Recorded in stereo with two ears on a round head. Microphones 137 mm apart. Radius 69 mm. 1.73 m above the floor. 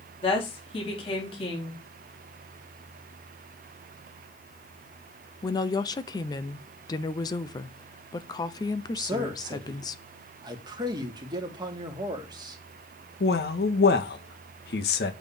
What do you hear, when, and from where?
0.2 s a woman speaking: 35° left (ahead or behind), 4.5 m
5.4 s a woman speaking: 25° left (ahead or behind), 0.8 m
9.0 s a man speaking: 30° right (ahead or behind), 2.5 m
13.2 s a man speaking: 75° left (ahead or behind), 1.7 m